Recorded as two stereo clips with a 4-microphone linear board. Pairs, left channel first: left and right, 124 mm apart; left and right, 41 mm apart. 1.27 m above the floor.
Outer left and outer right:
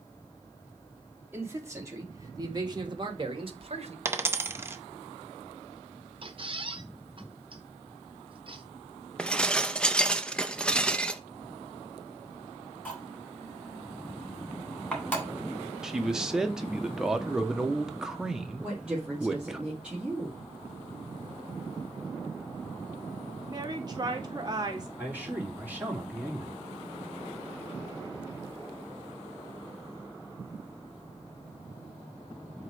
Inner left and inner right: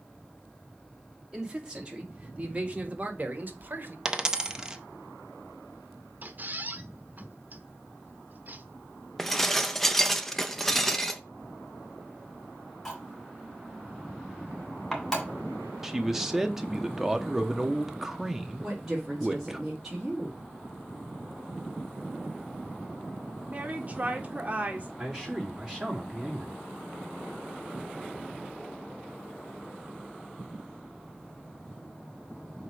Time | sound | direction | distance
1.3 | a man speaking | 20° right (ahead or behind) | 2.5 m
4.0 | a dropped coin | 20° right (ahead or behind) | 0.6 m
6.2 | a squeak | 45° right (ahead or behind) | 0.8 m
9.2 | dishes clattering | 5° left (ahead or behind) | 0.5 m
12.8 | cutlery clinking | 15° left (ahead or behind) | 3 m
15.8 | a man speaking | 5° right (ahead or behind) | 0.9 m
18.6 | a woman speaking | 5° right (ahead or behind) | 2.5 m
23.5 | a woman speaking | 35° right (ahead or behind) | 0.8 m
25.0 | a man speaking | 15° right (ahead or behind) | 3.5 m